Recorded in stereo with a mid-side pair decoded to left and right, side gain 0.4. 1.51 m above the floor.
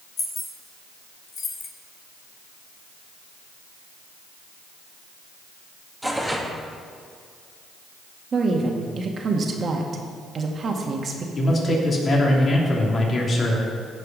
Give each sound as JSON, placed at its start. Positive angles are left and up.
{"t": 0.2, "sound": "keys jangling", "azimuth_deg": 65, "distance_m": 3.5}
{"t": 6.0, "sound": "tearing paper", "azimuth_deg": 0, "distance_m": 2.0}
{"t": 8.3, "sound": "a woman speaking", "azimuth_deg": -50, "distance_m": 2.0}
{"t": 11.3, "sound": "a man speaking", "azimuth_deg": 40, "distance_m": 3.0}